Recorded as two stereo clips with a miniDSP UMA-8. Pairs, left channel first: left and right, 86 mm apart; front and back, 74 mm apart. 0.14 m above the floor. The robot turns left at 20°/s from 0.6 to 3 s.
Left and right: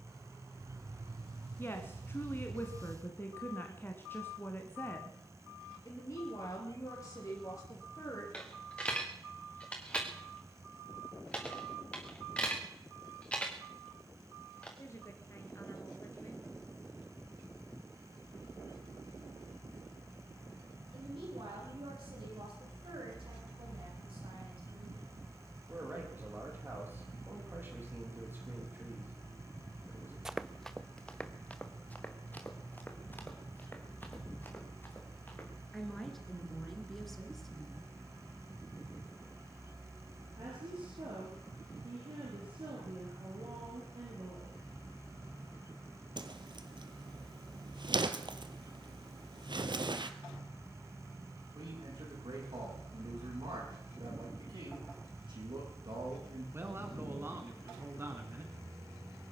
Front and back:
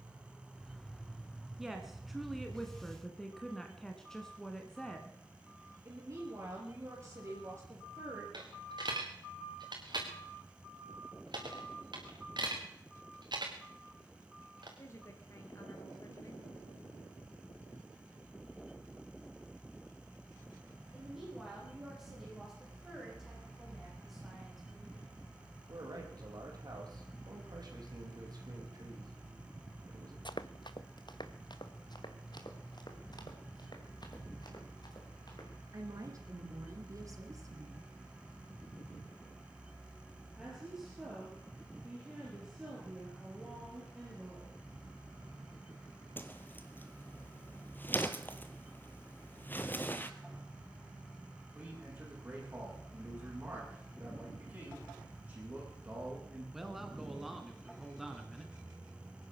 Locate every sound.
1.6 s a woman speaking: 100° left, 1.2 m; by 5.2 s 75° left, 1.2 m
5.8 s a woman speaking: 135° left, 3.5 m
8.3 s a dropped coin: 165° left, 3 m
14.8 s a woman speaking: 40° left, 2.5 m
20.9 s a woman speaking: 95° right, 8 m
25.7 s a man speaking: 155° right, 4 m
30.2 s running footsteps: 5° right, 0.6 m; by 35.5 s 25° left, 4 m
35.7 s a woman speaking: 175° left, 2.5 m
40.4 s a woman speaking: 95° right, 3.5 m
46.2 s a whoosh: 65° right, 1.0 m
51.5 s a man speaking: 110° right, 8.5 m
56.5 s a man speaking: 100° right, 1.4 m